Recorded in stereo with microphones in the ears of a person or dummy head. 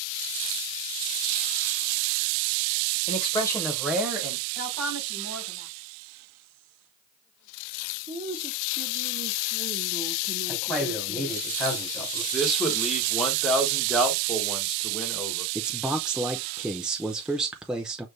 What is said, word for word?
An expression of rare and... And I'll promise you more than that. A Quavo needed to found himself. This would leave one thousand doubtful ones to win over. Its box-like case was first placed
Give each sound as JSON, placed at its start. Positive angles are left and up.
{"t": 3.1, "sound": "a man speaking", "side_deg": 40, "distance_m": 1.0}
{"t": 4.5, "sound": "a woman speaking", "side_deg": 60, "distance_m": 4.0}
{"t": 8.1, "sound": "a woman speaking", "side_deg": -25, "distance_m": 0.8}
{"t": 10.5, "sound": "a man speaking", "side_deg": 10, "distance_m": 2.5}
{"t": 12.3, "sound": "a man speaking", "side_deg": 5, "distance_m": 1.5}
{"t": 15.6, "sound": "a man speaking", "side_deg": 0, "distance_m": 0.5}